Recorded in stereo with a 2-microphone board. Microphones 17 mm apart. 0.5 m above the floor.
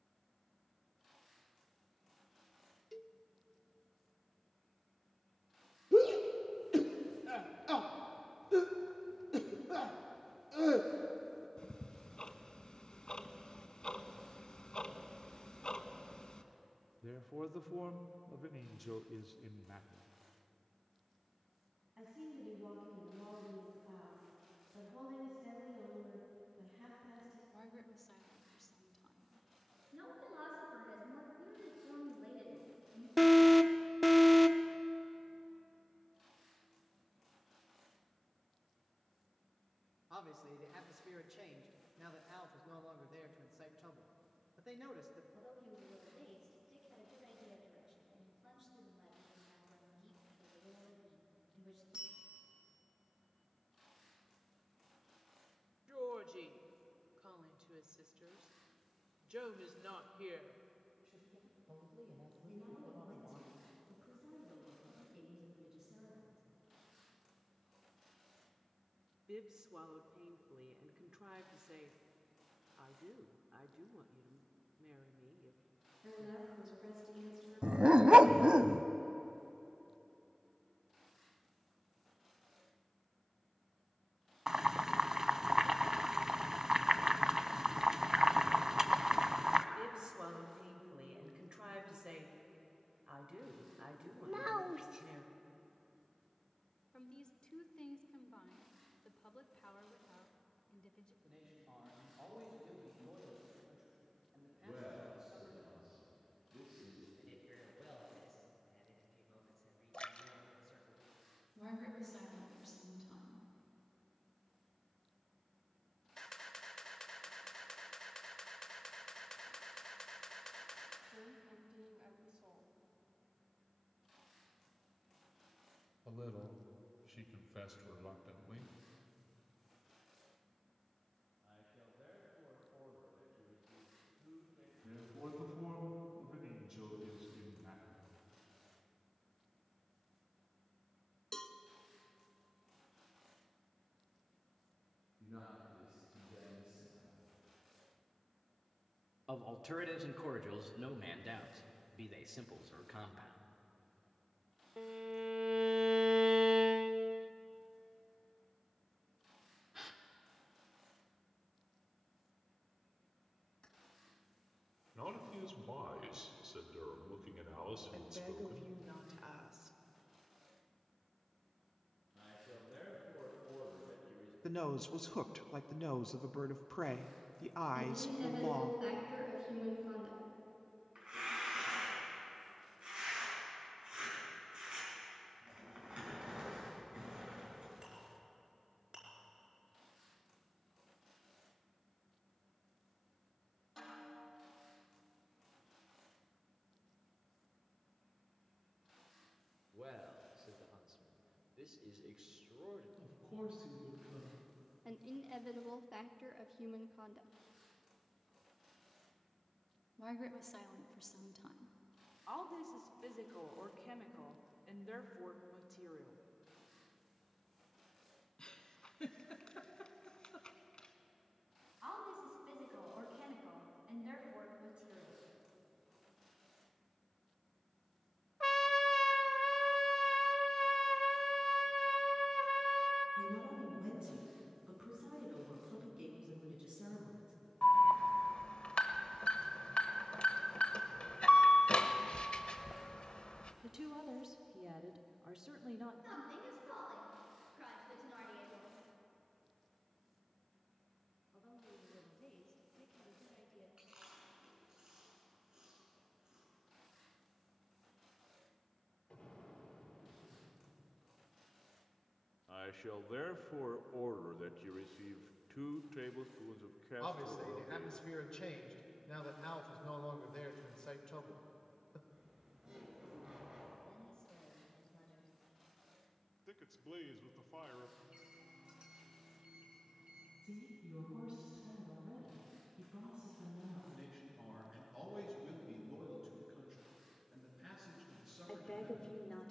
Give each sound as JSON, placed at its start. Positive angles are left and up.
{"t": 2.9, "sound": "a cowbell", "side_deg": 0, "distance_m": 0.7}
{"t": 5.9, "sound": "a shout", "side_deg": -5, "distance_m": 0.8}
{"t": 11.6, "sound": "ticking", "side_deg": 60, "distance_m": 1.0}
{"t": 17.0, "sound": "a man speaking", "side_deg": 0, "distance_m": 0.8}
{"t": 22.0, "sound": "a woman speaking", "side_deg": -35, "distance_m": 4.0}
{"t": 27.5, "sound": "a woman speaking", "side_deg": 5, "distance_m": 1.6}
{"t": 29.9, "sound": "a woman speaking", "side_deg": -60, "distance_m": 7.0}
{"t": 33.2, "sound": "an alarm", "side_deg": -5, "distance_m": 0.7}
{"t": 40.1, "sound": "a man speaking", "side_deg": -25, "distance_m": 1.3}
{"t": 45.3, "sound": "a woman speaking", "side_deg": -25, "distance_m": 6.5}
{"t": 51.9, "sound": "a bell", "side_deg": -60, "distance_m": 3.5}
{"t": 55.9, "sound": "a woman speaking", "side_deg": -55, "distance_m": 1.1}
{"t": 61.0, "sound": "a woman speaking", "side_deg": -70, "distance_m": 2.0}
{"t": 62.5, "sound": "a woman speaking", "side_deg": -30, "distance_m": 6.0}
{"t": 69.3, "sound": "a woman speaking", "side_deg": -45, "distance_m": 0.9}
{"t": 76.0, "sound": "a woman speaking", "side_deg": -25, "distance_m": 8.0}
{"t": 77.6, "sound": "a dog barking", "side_deg": -75, "distance_m": 0.6}
{"t": 84.5, "sound": "boiling", "side_deg": -30, "distance_m": 0.8}
{"t": 89.8, "sound": "a woman speaking", "side_deg": -60, "distance_m": 2.5}
{"t": 94.2, "sound": "a child speaking", "side_deg": -40, "distance_m": 0.9}
{"t": 96.9, "sound": "a woman speaking", "side_deg": 50, "distance_m": 1.4}
{"t": 101.2, "sound": "a man speaking", "side_deg": -35, "distance_m": 3.0}
{"t": 104.6, "sound": "a man speaking", "side_deg": -70, "distance_m": 6.0}
{"t": 107.2, "sound": "a man speaking", "side_deg": -10, "distance_m": 7.0}
{"t": 109.9, "sound": "a splash", "side_deg": 70, "distance_m": 0.8}
{"t": 111.5, "sound": "a woman speaking", "side_deg": -10, "distance_m": 9.5}
{"t": 116.2, "sound": "a camera shutter", "side_deg": 30, "distance_m": 1.6}
{"t": 121.1, "sound": "a woman speaking", "side_deg": -75, "distance_m": 2.5}
{"t": 126.0, "sound": "a man speaking", "side_deg": -15, "distance_m": 2.0}
{"t": 131.4, "sound": "a man speaking", "side_deg": -65, "distance_m": 3.0}
{"t": 134.8, "sound": "a man speaking", "side_deg": -50, "distance_m": 3.0}
{"t": 141.3, "sound": "a cowbell", "side_deg": 35, "distance_m": 1.0}
{"t": 145.2, "sound": "a man speaking", "side_deg": -75, "distance_m": 5.5}
{"t": 149.3, "sound": "a man speaking", "side_deg": -25, "distance_m": 1.3}
{"t": 154.8, "sound": "a violin", "side_deg": -45, "distance_m": 0.5}
{"t": 159.7, "sound": "a gasp", "side_deg": -20, "distance_m": 1.1}
{"t": 163.6, "sound": "keys jangling", "side_deg": 60, "distance_m": 2.5}
{"t": 164.9, "sound": "a man speaking", "side_deg": -40, "distance_m": 2.0}
{"t": 167.9, "sound": "a woman speaking", "side_deg": -30, "distance_m": 1.6}
{"t": 172.1, "sound": "a man speaking", "side_deg": -30, "distance_m": 6.0}
{"t": 174.4, "sound": "a man speaking", "side_deg": 15, "distance_m": 0.6}
{"t": 177.7, "sound": "a woman speaking", "side_deg": -45, "distance_m": 6.0}
{"t": 180.9, "sound": "tearing paper", "side_deg": -70, "distance_m": 5.5}
{"t": 187.8, "sound": "a clink", "side_deg": -50, "distance_m": 4.5}
{"t": 193.8, "sound": "a snare drum", "side_deg": 0, "distance_m": 7.5}
{"t": 199.7, "sound": "a man speaking", "side_deg": -40, "distance_m": 1.7}
{"t": 203.0, "sound": "a woman speaking", "side_deg": -65, "distance_m": 6.0}
{"t": 204.8, "sound": "a woman speaking", "side_deg": -20, "distance_m": 0.8}
{"t": 210.0, "sound": "a woman speaking", "side_deg": 10, "distance_m": 1.1}
{"t": 212.3, "sound": "a woman speaking", "side_deg": -5, "distance_m": 1.5}
{"t": 218.4, "sound": "a giggle", "side_deg": 50, "distance_m": 1.3}
{"t": 221.8, "sound": "a woman speaking", "side_deg": -70, "distance_m": 4.5}
{"t": 228.4, "sound": "a trumpet", "side_deg": 15, "distance_m": 1.9}
{"t": 233.2, "sound": "a woman speaking", "side_deg": -60, "distance_m": 6.0}
{"t": 237.6, "sound": "an alarm", "side_deg": 75, "distance_m": 1.1}
{"t": 243.6, "sound": "a woman speaking", "side_deg": -35, "distance_m": 1.1}
{"t": 246.0, "sound": "a woman speaking", "side_deg": -35, "distance_m": 8.0}
{"t": 251.3, "sound": "a woman speaking", "side_deg": 20, "distance_m": 4.5}
{"t": 253.8, "sound": "chewing", "side_deg": -45, "distance_m": 7.0}
{"t": 259.1, "sound": "an explosion", "side_deg": 65, "distance_m": 4.0}
{"t": 262.5, "sound": "a man speaking", "side_deg": 5, "distance_m": 0.8}
{"t": 267.0, "sound": "a man speaking", "side_deg": 40, "distance_m": 2.0}
{"t": 272.1, "sound": "laughter", "side_deg": -50, "distance_m": 8.0}
{"t": 273.9, "sound": "a woman speaking", "side_deg": 55, "distance_m": 2.5}
{"t": 276.5, "sound": "a man speaking", "side_deg": 5, "distance_m": 1.1}
{"t": 278.0, "sound": "a microwave", "side_deg": -70, "distance_m": 4.0}
{"t": 280.4, "sound": "a woman speaking", "side_deg": -65, "distance_m": 6.0}
{"t": 283.9, "sound": "a man speaking", "side_deg": -20, "distance_m": 7.5}
{"t": 288.5, "sound": "a woman speaking", "side_deg": 40, "distance_m": 1.2}